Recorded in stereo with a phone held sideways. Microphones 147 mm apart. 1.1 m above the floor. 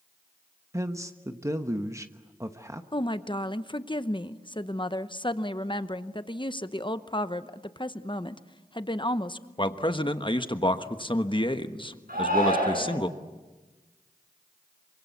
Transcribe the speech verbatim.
Hence the deluge of happiness. "Oh, my darling, forgive me," said the mother, suddenly remembering that the use of the old proverb at the present moment had been almost... While president, I used to box with some of the aides, as well as play single.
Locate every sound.
0.7 s a man speaking: 20° right (ahead or behind), 1.0 m
2.9 s a woman speaking: 35° left (ahead or behind), 0.9 m
9.6 s a man speaking: 35° left (ahead or behind), 1.3 m
12.1 s a shout: 80° right, 9.5 m